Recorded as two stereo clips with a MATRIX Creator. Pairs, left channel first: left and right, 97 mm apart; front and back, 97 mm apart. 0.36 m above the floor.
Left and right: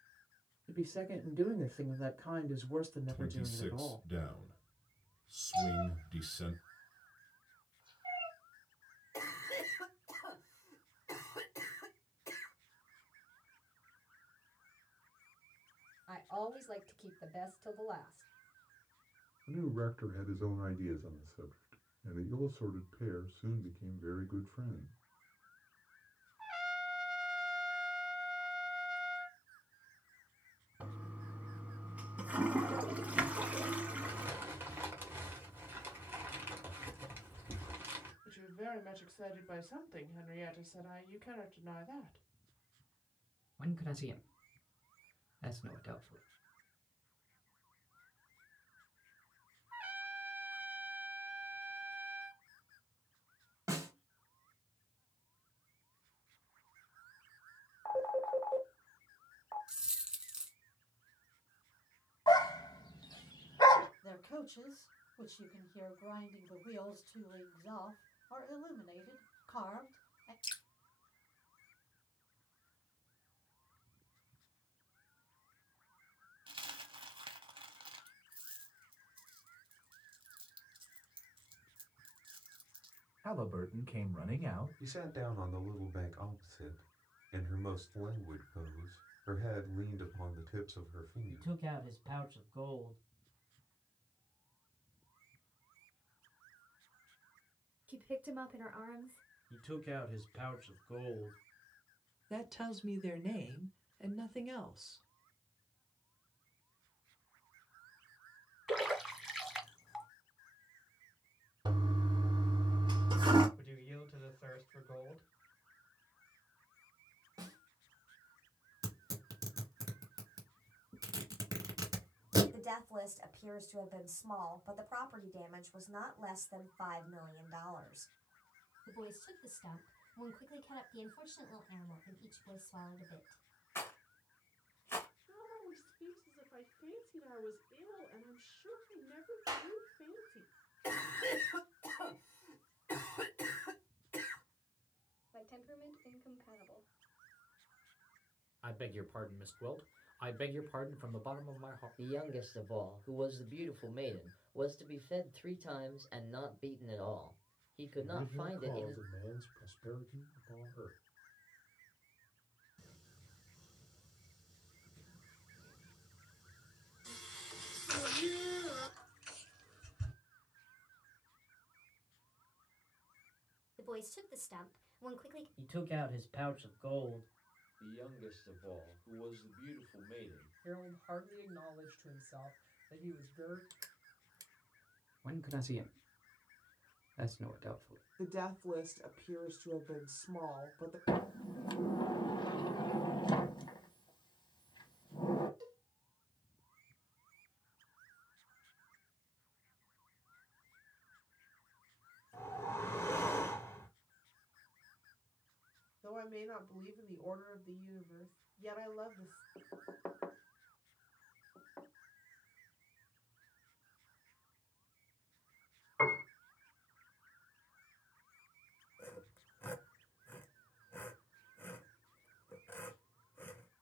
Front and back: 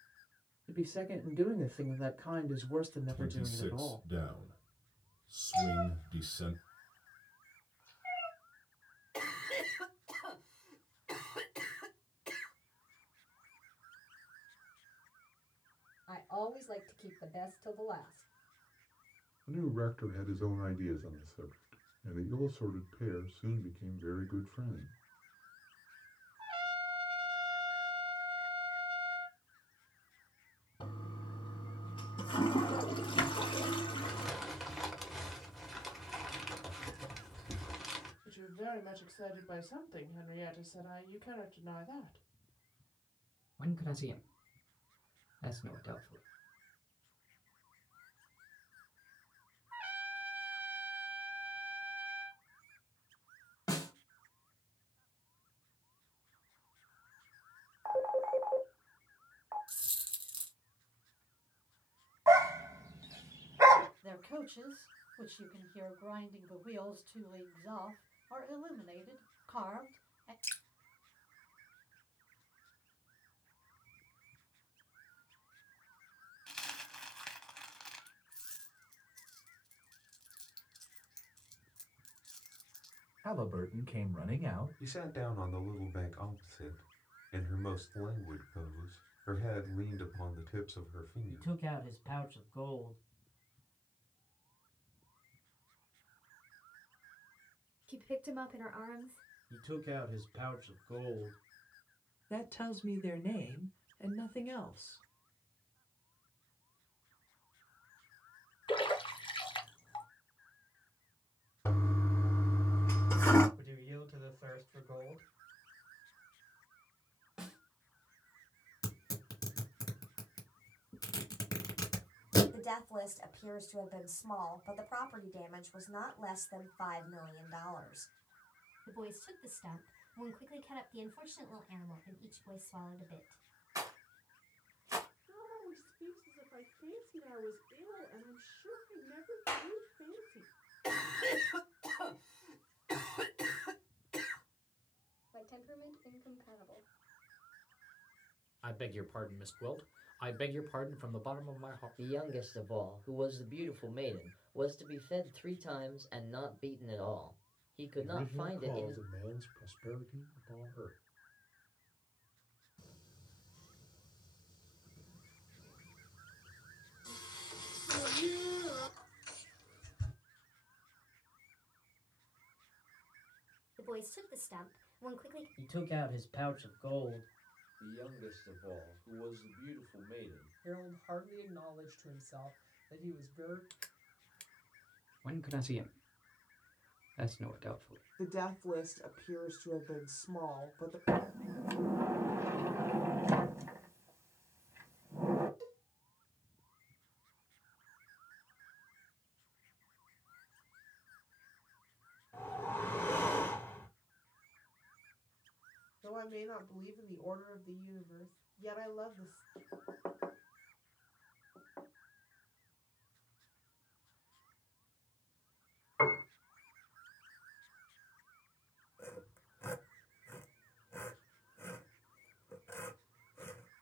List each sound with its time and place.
0.7 s a woman speaking: 125° right, 1.0 m
3.1 s a man speaking: 175° right, 1.8 m
5.5 s a cat meowing: 70° right, 1.7 m
9.1 s a cough: 75° left, 1.1 m
16.1 s a woman speaking: straight ahead, 2 m
19.5 s a man speaking: 100° right, 0.9 m
26.4 s a trumpet: straight behind, 0.8 m
30.8 s a toilet flushing: 15° right, 0.9 m
34.0 s crumpling: 95° right, 1.3 m
38.2 s a woman speaking: 5° left, 1.6 m
43.6 s a man speaking: 5° left, 2 m
49.7 s a trumpet: 135° right, 0.6 m
53.7 s a snare drum: 45° right, 1.5 m
57.9 s a phone ringing: 135° left, 1.2 m
59.7 s a dropped coin: 170° right, 0.9 m
62.3 s a dog barking: 125° left, 0.9 m
64.0 s a man speaking: 115° left, 1.5 m
70.4 s dripping: 65° left, 0.8 m
76.5 s a dropped coin: 85° right, 0.7 m
83.2 s a man speaking: 135° right, 1.3 m
84.8 s a man speaking: 55° right, 1.6 m
91.3 s a man speaking: 65° right, 1.9 m
97.9 s a woman speaking: 130° right, 0.9 m
99.5 s a man speaking: 175° left, 2 m
102.3 s a woman speaking: 10° right, 1.3 m
108.7 s a splash: straight ahead, 1.8 m
111.7 s a toilet flushing: 65° right, 1.3 m
113.6 s a man speaking: 160° left, 1.8 m
117.4 s a snare drum: 100° right, 1.3 m
118.8 s tearing paper: 45° right, 1.5 m
122.5 s a woman speaking: 45° right, 1.8 m
128.9 s a woman speaking: 110° left, 2 m
133.8 s a rattle: 145° left, 1.0 m
135.3 s a woman speaking: 175° left, 0.9 m
139.5 s a clap: 60° right, 1.4 m
140.8 s a cough: 70° left, 1.6 m
145.3 s a woman speaking: 25° left, 1.6 m
148.6 s a man speaking: 75° right, 0.8 m
152.0 s a man speaking: 135° right, 0.8 m
158.0 s a man speaking: 90° left, 1.4 m
162.8 s singing: 5° left, 2 m
167.9 s a splash: 5° right, 2 m
173.8 s a woman speaking: 175° right, 1.1 m
175.6 s a man speaking: 25° right, 1.7 m
177.8 s a man speaking: 165° left, 1.3 m
180.6 s a woman speaking: 150° right, 1.3 m
183.7 s crushing: 75° right, 0.7 m
185.2 s a man speaking: 110° right, 0.9 m
188.2 s a woman speaking: 40° right, 1.0 m
191.1 s a sliding door: 120° left, 0.7 m
195.6 s a cowbell: 130° right, 1.0 m
202.3 s a whoosh: 50° left, 0.8 m
206.0 s a woman speaking: 25° left, 1.4 m
209.6 s knocking: 30° left, 0.7 m
216.0 s a piano: 40° left, 1.5 m
219.0 s sawing: 40° left, 0.7 m